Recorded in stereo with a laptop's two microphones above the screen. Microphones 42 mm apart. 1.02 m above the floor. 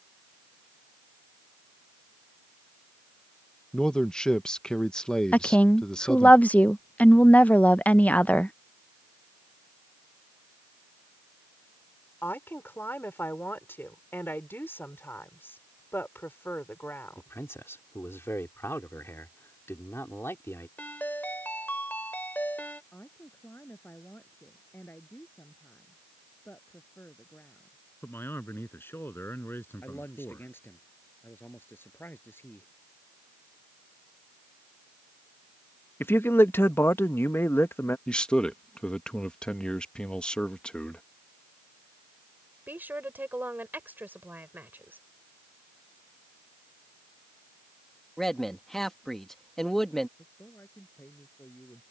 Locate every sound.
3.7 s a man speaking: 20° left (ahead or behind)
5.3 s a woman speaking: 35° left (ahead or behind)
12.2 s a woman speaking: 60° left (ahead or behind)
17.2 s a man speaking: 80° left
20.8 s a ringtone: 45° left (ahead or behind)
22.9 s a woman speaking: 55° left (ahead or behind)
28.0 s a man speaking: 60° left (ahead or behind)
29.8 s a man speaking: 60° left (ahead or behind)
36.0 s a man speaking: 70° left (ahead or behind)
38.1 s a man speaking: 25° left (ahead or behind)
42.7 s a woman speaking: 50° right (ahead or behind)
48.2 s a man speaking: 10° left (ahead or behind)
50.2 s a man speaking: 65° left (ahead or behind)